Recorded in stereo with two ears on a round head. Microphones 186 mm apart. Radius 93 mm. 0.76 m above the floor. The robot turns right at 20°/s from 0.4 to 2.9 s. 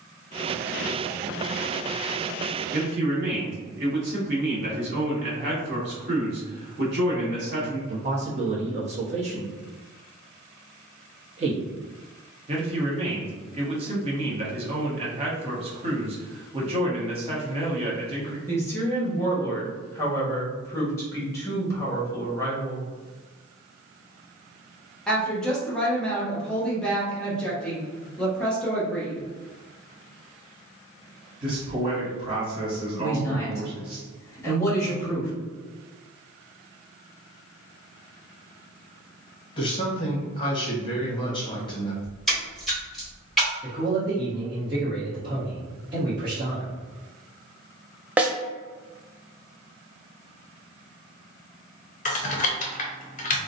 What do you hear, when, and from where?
2.7 s a man speaking: 55° right (ahead or behind), 1.5 m
7.9 s a man speaking: 35° right (ahead or behind), 1.0 m
12.5 s a man speaking: 30° right (ahead or behind), 1.0 m
18.5 s a woman speaking: 15° left (ahead or behind), 1.2 m
25.1 s a woman speaking: 5° left (ahead or behind), 0.9 m
31.4 s a man speaking: 25° right (ahead or behind), 1.9 m
33.0 s a man speaking: 15° left (ahead or behind), 0.9 m
39.6 s a man speaking: 25° left (ahead or behind), 1.0 m
42.0 s a splash: centre (ahead or behind), 1.2 m
43.6 s a man speaking: 25° right (ahead or behind), 1.0 m
48.2 s a snare drum: 5° right (ahead or behind), 0.6 m
52.0 s typing on a keyboard: 40° left (ahead or behind), 0.6 m